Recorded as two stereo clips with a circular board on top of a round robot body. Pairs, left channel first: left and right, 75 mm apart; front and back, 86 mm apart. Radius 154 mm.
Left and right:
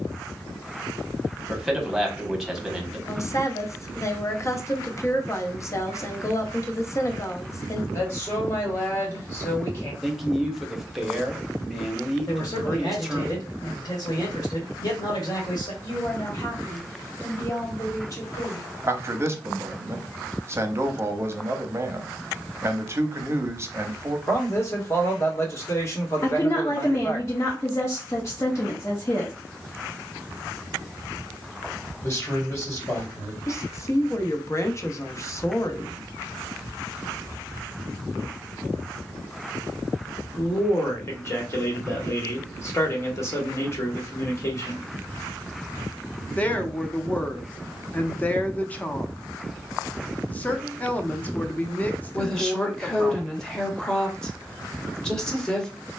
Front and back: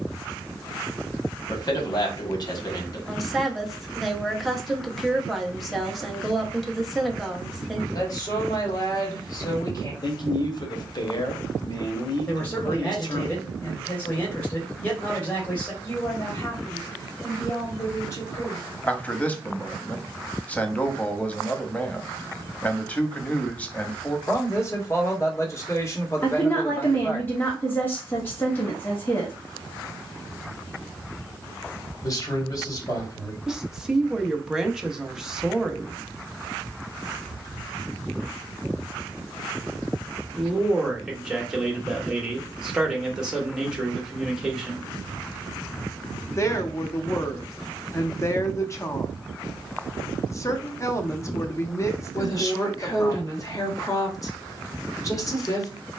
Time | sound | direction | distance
1.5 | a man speaking | 5° right | 1.6 m
3.1 | a woman speaking | 95° left | 1.0 m
7.9 | a woman speaking | 40° left | 2.5 m
10.0 | a man speaking | 5° right | 1.2 m
12.3 | a man speaking | 60° left | 1.7 m
15.8 | a woman speaking | 40° left | 2.5 m
18.8 | a man speaking | 65° right | 0.9 m
24.3 | a man speaking | 45° left | 1.9 m
26.2 | a woman speaking | 60° left | 1.2 m
32.0 | a man speaking | 40° left | 2.5 m
33.5 | a woman speaking | 100° left | 0.9 m
40.4 | a man speaking | 105° left | 1.6 m
46.4 | a woman speaking | 30° left | 0.9 m
52.1 | a woman speaking | 15° left | 1.7 m